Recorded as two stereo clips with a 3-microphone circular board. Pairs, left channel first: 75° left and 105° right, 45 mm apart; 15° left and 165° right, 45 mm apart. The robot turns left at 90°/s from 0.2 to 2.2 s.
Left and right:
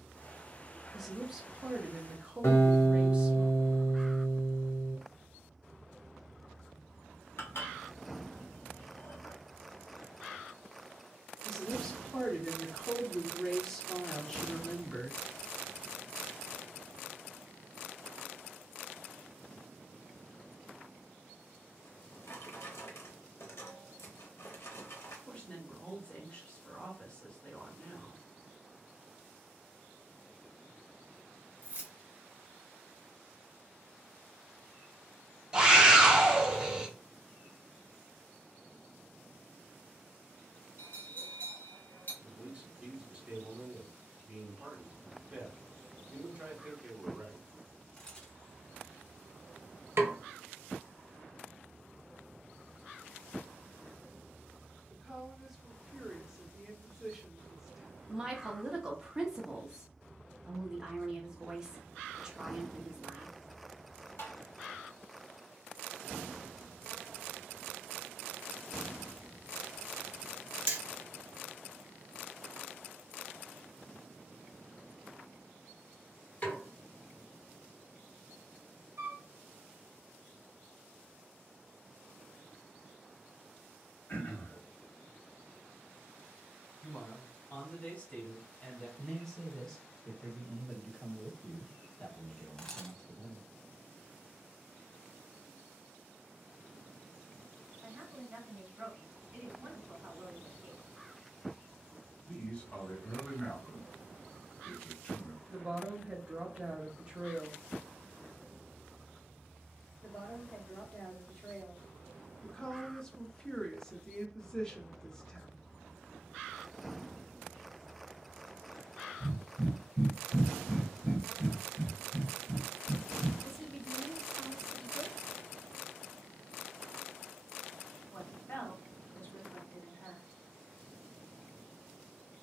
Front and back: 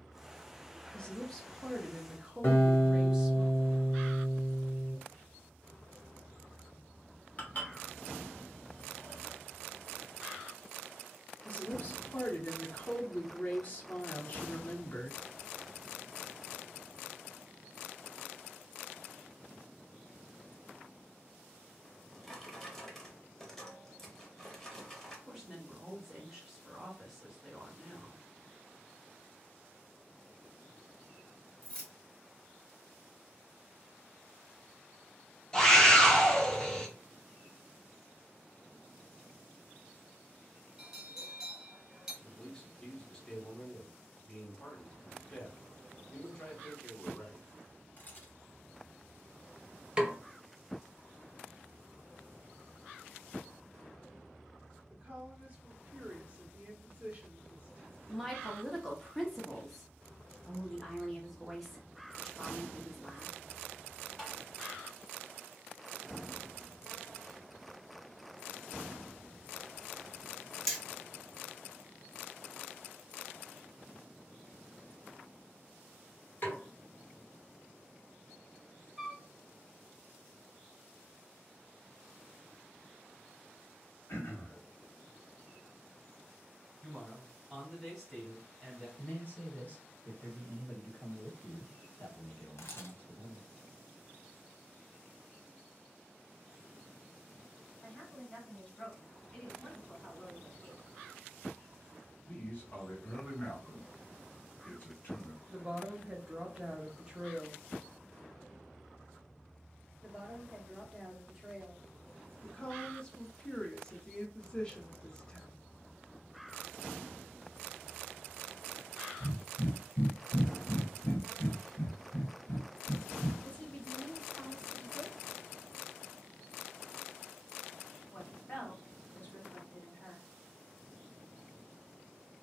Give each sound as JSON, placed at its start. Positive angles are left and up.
{"t": 0.9, "sound": "a woman speaking", "azimuth_deg": 0, "distance_m": 0.7}
{"t": 2.4, "sound": "a guitar", "azimuth_deg": 55, "distance_m": 1.3}
{"t": 7.4, "sound": "dishes clattering", "azimuth_deg": 70, "distance_m": 1.0}
{"t": 11.4, "sound": "a woman speaking", "azimuth_deg": 5, "distance_m": 0.8}
{"t": 21.9, "sound": "a drawer", "azimuth_deg": 95, "distance_m": 0.7}
{"t": 25.3, "sound": "a woman speaking", "azimuth_deg": 110, "distance_m": 1.3}
{"t": 31.6, "sound": "keys jangling", "azimuth_deg": -60, "distance_m": 1.2}
{"t": 35.5, "sound": "a scream", "azimuth_deg": -45, "distance_m": 1.0}
{"t": 40.8, "sound": "a bell", "azimuth_deg": 120, "distance_m": 1.1}
{"t": 42.2, "sound": "a man speaking", "azimuth_deg": -50, "distance_m": 1.2}
{"t": 48.0, "sound": "a camera shutter", "azimuth_deg": 20, "distance_m": 1.5}
{"t": 50.0, "sound": "a snare drum", "azimuth_deg": -100, "distance_m": 0.5}
{"t": 54.9, "sound": "a woman speaking", "azimuth_deg": 180, "distance_m": 0.8}
{"t": 58.1, "sound": "a woman speaking", "azimuth_deg": -65, "distance_m": 0.9}
{"t": 64.2, "sound": "tapping", "azimuth_deg": 100, "distance_m": 1.1}
{"t": 70.7, "sound": "hammering", "azimuth_deg": -75, "distance_m": 1.0}
{"t": 76.4, "sound": "a snare drum", "azimuth_deg": 50, "distance_m": 1.2}
{"t": 79.0, "sound": "a flute", "azimuth_deg": -85, "distance_m": 0.5}
{"t": 84.1, "sound": "throat clearing", "azimuth_deg": 40, "distance_m": 1.2}
{"t": 86.8, "sound": "a man speaking", "azimuth_deg": 100, "distance_m": 1.7}
{"t": 89.0, "sound": "a man speaking", "azimuth_deg": 5, "distance_m": 1.3}
{"t": 92.6, "sound": "a camera shutter", "azimuth_deg": 5, "distance_m": 0.9}
{"t": 97.8, "sound": "a woman speaking", "azimuth_deg": -60, "distance_m": 1.6}
{"t": 102.3, "sound": "a man speaking", "azimuth_deg": 25, "distance_m": 1.4}
{"t": 105.5, "sound": "a woman speaking", "azimuth_deg": -120, "distance_m": 0.7}
{"t": 110.0, "sound": "a woman speaking", "azimuth_deg": 120, "distance_m": 1.0}
{"t": 112.4, "sound": "a woman speaking", "azimuth_deg": 40, "distance_m": 0.6}
{"t": 119.2, "sound": "breathing", "azimuth_deg": -10, "distance_m": 0.8}
{"t": 123.4, "sound": "a woman speaking", "azimuth_deg": 0, "distance_m": 0.7}
{"t": 128.1, "sound": "a woman speaking", "azimuth_deg": 55, "distance_m": 1.6}